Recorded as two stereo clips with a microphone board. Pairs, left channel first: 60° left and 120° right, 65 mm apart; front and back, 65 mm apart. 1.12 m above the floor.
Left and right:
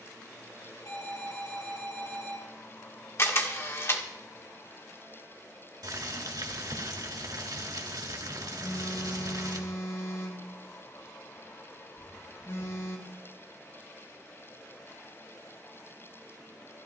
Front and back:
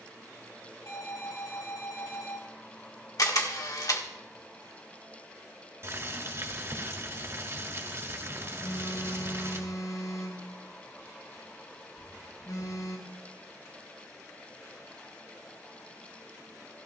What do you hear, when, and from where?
0.9 s an alarm: 25° left, 6 m
3.2 s a camera shutter: 15° left, 1.5 m
5.8 s boiling: 135° right, 2.5 m
8.6 s a phone buzzing: 15° left, 4 m
12.0 s footsteps: 105° left, 4.5 m